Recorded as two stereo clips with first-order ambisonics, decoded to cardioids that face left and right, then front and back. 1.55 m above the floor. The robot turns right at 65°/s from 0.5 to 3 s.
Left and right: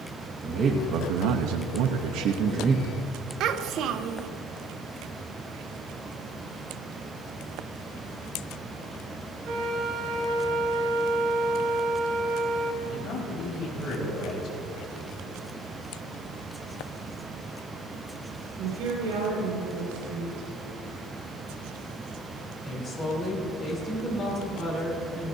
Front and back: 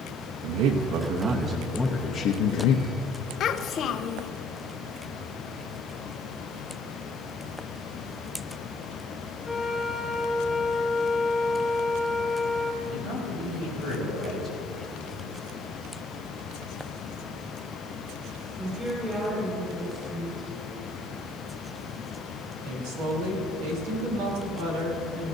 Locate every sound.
0.4 s a man speaking: 160° right, 0.8 m; by 2.9 s straight ahead, 0.8 m
3.4 s a child speaking: 50° right, 0.7 m
9.4 s a flute: 75° right, 2 m
12.8 s a man speaking: 130° left, 5 m
18.6 s a woman speaking: 100° right, 5 m
22.6 s a woman speaking: 155° left, 3.5 m